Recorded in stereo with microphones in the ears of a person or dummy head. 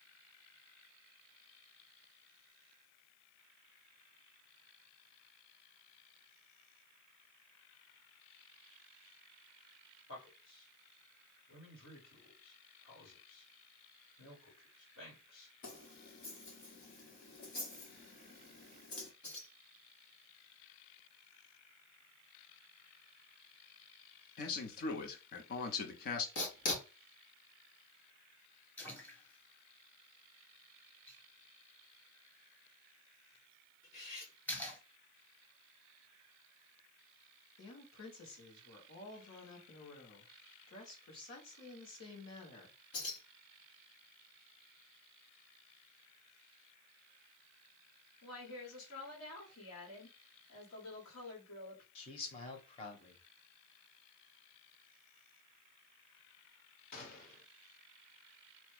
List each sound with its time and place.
10.1 s a man speaking: 80° left, 2.0 m
15.6 s keys jangling: 50° left (ahead or behind), 1.2 m
19.2 s keys jangling: 60° left (ahead or behind), 1.6 m
24.4 s a man speaking: 50° left (ahead or behind), 0.8 m
26.4 s writing: 85° left, 1.3 m
28.8 s a splash: 5° left (ahead or behind), 1.0 m
33.8 s cutlery clinking: 60° left (ahead or behind), 1.7 m
37.6 s a woman speaking: 75° left (ahead or behind), 1.6 m
42.9 s keys jangling: 70° left (ahead or behind), 1.9 m
48.2 s a woman speaking: 90° left, 1.9 m
52.0 s a man speaking: 30° left (ahead or behind), 1.0 m
56.9 s a gunshot: 45° left (ahead or behind), 1.1 m